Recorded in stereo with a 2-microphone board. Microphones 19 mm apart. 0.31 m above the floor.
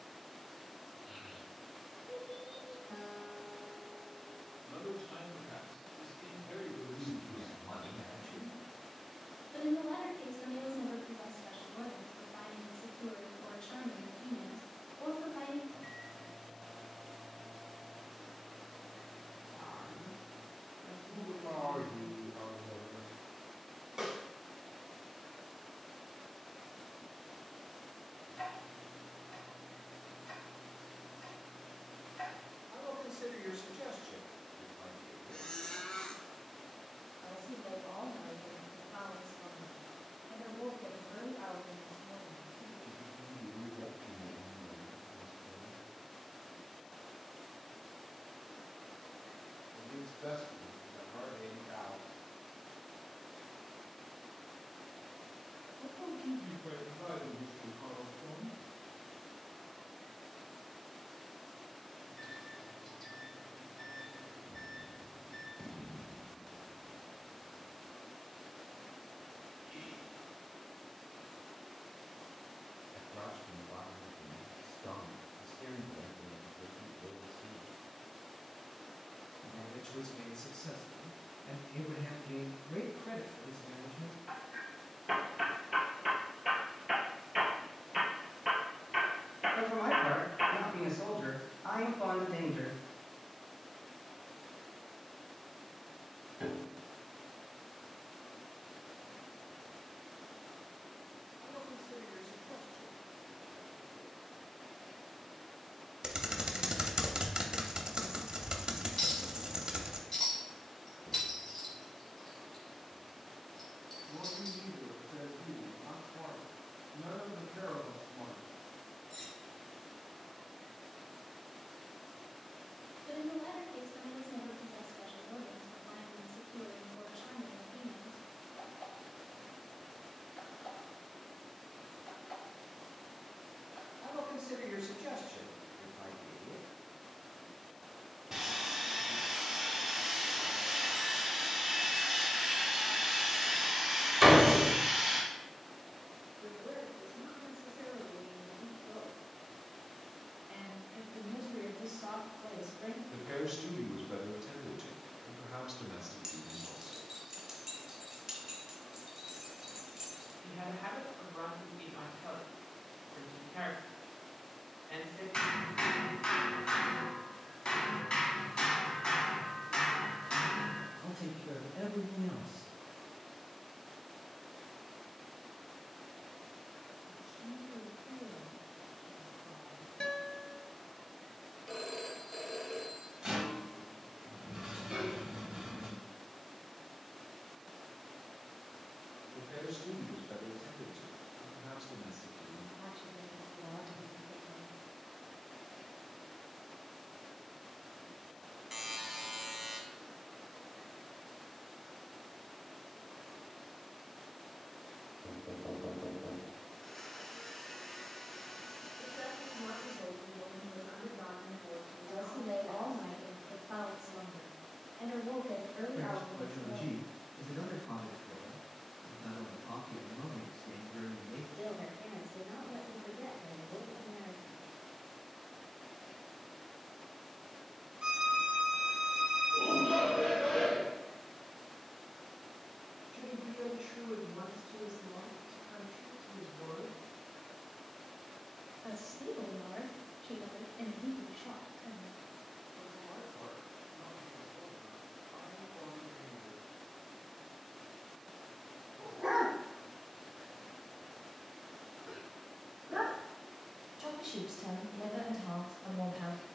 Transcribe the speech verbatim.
But in the latter case, the males never possess special motive for finding it secure or charming the females, or for finding I will consider your suggestion, replied David. Elsie lay all night waiting for the fowls from her, and awoke at an early hour the next morning. Did you wake up in the morning? asked David. It is dusty. The hard-aim cows. Why don't you be frightened either, Mister Carlstone? I crouched in the bottom of the nest, stunned, and staring blankly at the vacant, oily city. The voyage was made successfully, and Abraham gained great credit for his management. But for my part, not being a soldier, I am fond of danger. I will consider your suggestion, replied David. Working neither, says you, not smart. None of the pair of us smart. But in the latter case, the males never possess special motives for finding, securing, or charming the females. I will consider your suggestion, replied the idiot. Regret does not necessarily mean the deep low. And if the misery of this soft place brings... The pair's duty was better attended to, and perhaps domestic duties also. He had a habit of rotting feet on telly, printing character, and said... I'll take care of everything else. If she were here, she would cry. The pair's duty was better attended to, and perhaps domestic duty. Actually, I have a lot to do to get done. The traffic market boat, the woman was undergone in the war to the Elsie lay all night in a profound slumber, and awoke at an early hour the next morning. Is another fond explorer, with not only coffee and rum we exchanged during the late... Still, her parents did not let me forget her good American. Should he be untrue at once to his love, to country, to his word? A stable lord, she muttered in a deeply shocked tone. But for my part, not being a soldier, I am fond of danger. Chop the sheep's tongue, liver and heart, and one pound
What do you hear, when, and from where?
1.1 s a child speaking: 5° left (ahead or behind), 2.5 m; by 2.8 s 15° right (ahead or behind), 2.5 m
2.9 s a guitar: 40° right (ahead or behind), 1.0 m
4.7 s a man speaking: 25° left (ahead or behind), 1.3 m
6.9 s a man speaking: 25° left (ahead or behind), 2.5 m
9.5 s a woman speaking: 55° left (ahead or behind), 1.8 m
15.7 s a microwave: 20° left (ahead or behind), 0.8 m
19.5 s a woman speaking: 55° left (ahead or behind), 2.5 m
21.1 s a man speaking: 35° right (ahead or behind), 1.1 m
24.0 s a snare drum: 30° right (ahead or behind), 1.4 m
28.3 s ticking: 35° left (ahead or behind), 1.9 m
32.7 s a man speaking: 30° right (ahead or behind), 1.1 m
35.3 s a squeak: 60° left (ahead or behind), 0.6 m
37.2 s a woman speaking: 30° left (ahead or behind), 2 m
42.9 s a man speaking: 25° right (ahead or behind), 1.3 m
49.8 s a man speaking: 55° left (ahead or behind), 1.8 m
55.8 s a man speaking: 40° right (ahead or behind), 2.0 m
62.0 s a microwave: 20° left (ahead or behind), 1.2 m
64.5 s a gunshot: 35° left (ahead or behind), 0.5 m
69.6 s whispering: 50° right (ahead or behind), 1.9 m
72.9 s a man speaking: 10° left (ahead or behind), 0.9 m
79.4 s a man speaking: 40° left (ahead or behind), 1.6 m
84.3 s hammering: 15° right (ahead or behind), 1.7 m
89.5 s a man speaking: 40° left (ahead or behind), 1.8 m
96.4 s a piano: 50° right (ahead or behind), 0.8 m
101.4 s a man speaking: 30° left (ahead or behind), 2 m
106.0 s typing on a keyboard: 50° right (ahead or behind), 0.5 m
109.0 s a clink: 25° left (ahead or behind), 1.6 m
114.1 s a man speaking: 45° right (ahead or behind), 1.6 m
119.1 s cutlery clinking: 25° left (ahead or behind), 1.4 m
123.1 s a woman speaking: 35° left (ahead or behind), 1.3 m
128.6 s an alarm clock: 60° left (ahead or behind), 2.5 m
134.0 s a man speaking: 50° right (ahead or behind), 1.9 m
138.3 s sawing: 25° right (ahead or behind), 1.5 m
144.2 s a door slam: 5° right (ahead or behind), 0.6 m
146.4 s a woman speaking: 40° right (ahead or behind), 1.2 m
150.5 s a woman speaking: 35° right (ahead or behind), 1.7 m
153.1 s a man speaking: 25° right (ahead or behind), 1.1 m
156.2 s keys jangling: 30° right (ahead or behind), 1.0 m
160.4 s a woman speaking: 15° left (ahead or behind), 1.6 m
165.3 s hammering: 70° left (ahead or behind), 1.1 m
171.0 s a man speaking: 5° left (ahead or behind), 1.8 m
177.1 s a woman speaking: 5° right (ahead or behind), 0.9 m
180.0 s a guitar: 50° left (ahead or behind), 0.5 m
181.7 s a phone ringing: centre (ahead or behind), 0.6 m
183.2 s a rattle: 45° right (ahead or behind), 1.9 m
184.9 s a snare drum: 80° right, 1.9 m
189.3 s a man speaking: 10° right (ahead or behind), 2 m
192.8 s a woman speaking: 15° right (ahead or behind), 0.9 m
198.7 s a buzzer: 20° right (ahead or behind), 0.7 m
205.2 s knocking: 15° left (ahead or behind), 1.1 m
206.7 s a blender: 20° left (ahead or behind), 0.6 m
209.0 s a woman speaking: 30° right (ahead or behind), 1.2 m
212.1 s a woman speaking: 45° right (ahead or behind), 1.2 m
215.9 s a man speaking: 30° left (ahead or behind), 2.5 m
221.6 s a woman speaking: 30° right (ahead or behind), 1.2 m
228.0 s a violin: 70° right (ahead or behind), 0.8 m
229.5 s a shout: 40° left (ahead or behind), 1.8 m
233.1 s a woman speaking: 40° right (ahead or behind), 2.5 m
238.8 s a woman speaking: 15° left (ahead or behind), 0.9 m
242.8 s a man speaking: 25° right (ahead or behind), 1.2 m
249.0 s a dog barking: 40° right (ahead or behind), 1.5 m
254.0 s a woman speaking: 20° right (ahead or behind), 1.2 m